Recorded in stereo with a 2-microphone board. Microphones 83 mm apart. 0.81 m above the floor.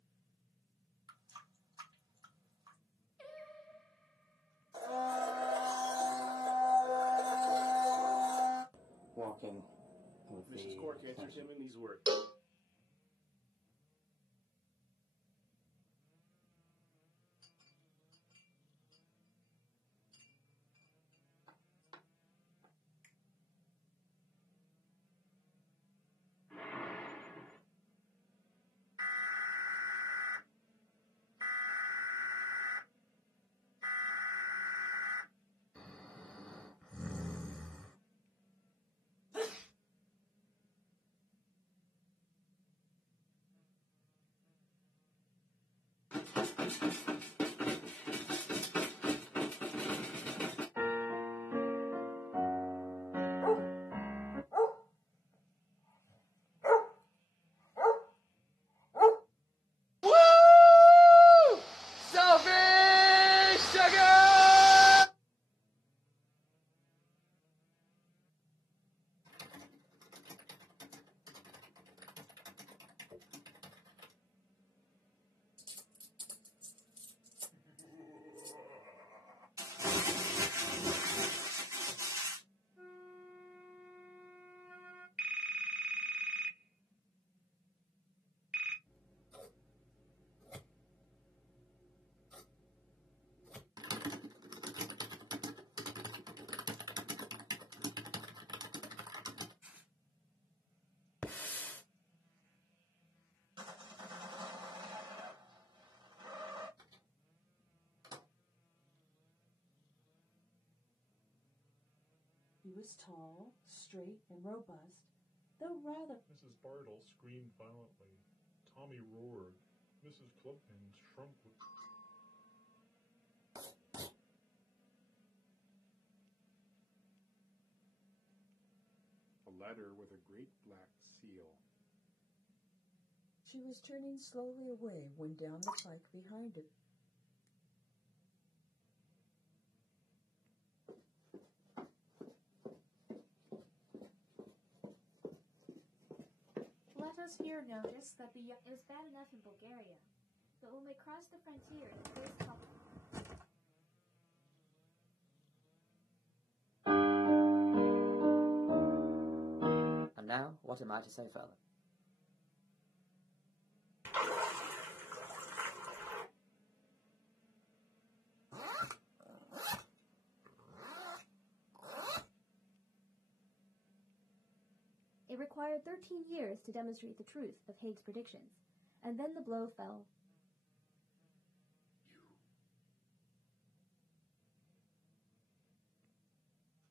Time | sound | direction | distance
1.1 | a running tap | 60° right (ahead or behind) | 1.4 m
3.2 | singing | 5° left (ahead or behind) | 0.7 m
4.7 | a blender | 65° right (ahead or behind) | 2.5 m
8.7 | footsteps | 20° right (ahead or behind) | 1.7 m
10.5 | a man speaking | 55° right (ahead or behind) | 1.2 m
12.1 | a cowbell | 65° right (ahead or behind) | 0.6 m
17.4 | a clink | 80° right | 2 m
23.0 | a finger snap | 20° right (ahead or behind) | 1.5 m
26.5 | a whoosh | 15° left (ahead or behind) | 1.5 m
29.0 | an alarm | 60° right (ahead or behind) | 3 m
35.8 | snoring | 10° left (ahead or behind) | 1.5 m
39.3 | a sneeze | 15° right (ahead or behind) | 0.7 m
46.1 | dishes clattering | 15° left (ahead or behind) | 1.4 m
50.8 | a piano | 25° right (ahead or behind) | 0.5 m
53.4 | a dog barking | 35° left (ahead or behind) | 0.9 m
60.0 | a shout | 5° right (ahead or behind) | 0.5 m
69.3 | typing on a keyboard | 55° right (ahead or behind) | 2.5 m
73.1 | a dropped coin | 80° right | 2.5 m
77.5 | laughter | 55° right (ahead or behind) | 3 m
79.6 | crumpling | 40° right (ahead or behind) | 2 m
82.8 | a flute | 15° right (ahead or behind) | 1.2 m
85.2 | a phone ringing | 10° right (ahead or behind) | 0.8 m
88.9 | scissors | 10° left (ahead or behind) | 1.4 m
93.8 | typing on a keyboard | 55° right (ahead or behind) | 0.9 m
99.6 | tearing paper | 20° right (ahead or behind) | 1.7 m
101.2 | a hiss | 20° left (ahead or behind) | 1.0 m
103.6 | sawing | 75° right (ahead or behind) | 2 m
106.8 | a microwave | 55° right (ahead or behind) | 1.7 m
112.6 | a woman speaking | 20° left (ahead or behind) | 1.2 m
116.3 | a man speaking | 10° right (ahead or behind) | 2 m
121.6 | a bell | 65° right (ahead or behind) | 2.5 m
123.5 | writing | 50° right (ahead or behind) | 2.5 m
129.5 | a man speaking | 25° right (ahead or behind) | 0.7 m
133.5 | a woman speaking | 45° left (ahead or behind) | 0.9 m
135.6 | dripping | 40° left (ahead or behind) | 0.8 m
140.9 | running footsteps | 50° right (ahead or behind) | 3 m
146.9 | a woman speaking | 35° right (ahead or behind) | 1.4 m
148.7 | a woman speaking | 40° right (ahead or behind) | 1.3 m
151.6 | a cupboard door | 30° right (ahead or behind) | 0.6 m
156.9 | a piano | 80° right | 0.6 m
160.2 | a man speaking | 50° right (ahead or behind) | 0.6 m
164.1 | a splash | 25° right (ahead or behind) | 2 m
168.5 | a zipper | 45° right (ahead or behind) | 0.5 m
175.3 | a woman speaking | 30° right (ahead or behind) | 0.6 m
182.1 | whispering | 20° left (ahead or behind) | 0.7 m